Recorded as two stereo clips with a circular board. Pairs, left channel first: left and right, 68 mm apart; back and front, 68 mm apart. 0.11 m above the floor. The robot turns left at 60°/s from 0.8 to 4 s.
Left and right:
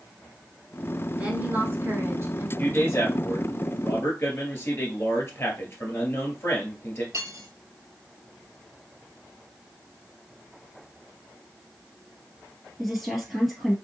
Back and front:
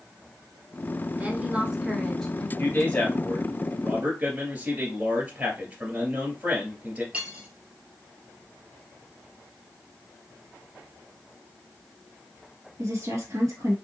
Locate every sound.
1.2 s a woman speaking: 40° right, 1.4 m; by 2.5 s 115° right, 1.4 m
2.6 s a man speaking: 140° left, 1.6 m; by 7.0 s 55° left, 1.6 m
7.1 s cutlery clinking: 65° right, 1.2 m
12.8 s a woman speaking: straight ahead, 1.8 m